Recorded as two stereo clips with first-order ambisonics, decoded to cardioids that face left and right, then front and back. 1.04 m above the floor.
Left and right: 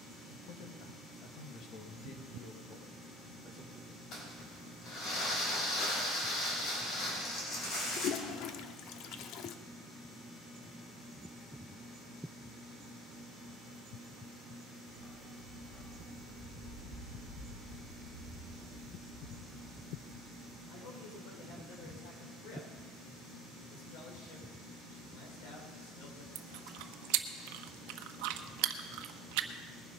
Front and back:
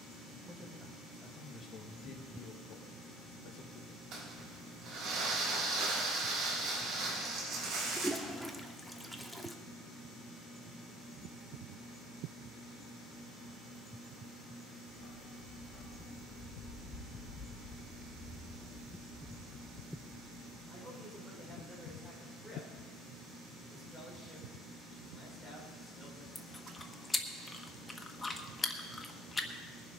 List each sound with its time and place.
0.3 s a man speaking: 95° left, 1.8 m; by 4.0 s 15° left, 2.5 m
4.1 s crumpling: 130° left, 4.5 m
8.0 s a toilet flushing: 90° left, 0.7 m
14.9 s a dog barking: 45° left, 4 m
20.7 s a man speaking: 90° left, 4.5 m
26.4 s chewing: 80° right, 0.9 m